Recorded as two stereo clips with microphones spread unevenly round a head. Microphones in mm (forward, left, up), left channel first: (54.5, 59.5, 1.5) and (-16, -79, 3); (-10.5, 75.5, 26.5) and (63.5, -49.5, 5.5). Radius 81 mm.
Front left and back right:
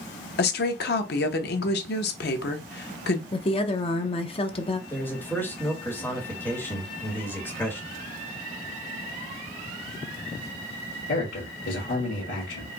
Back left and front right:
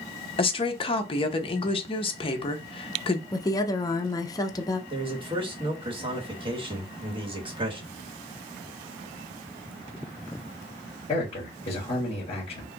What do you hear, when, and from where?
0.4 s a woman speaking: 65° left, 0.8 m
3.3 s a woman speaking: 60° left, 0.6 m
4.9 s a man speaking: 10° right, 1.7 m
11.1 s a man speaking: 70° left, 1.7 m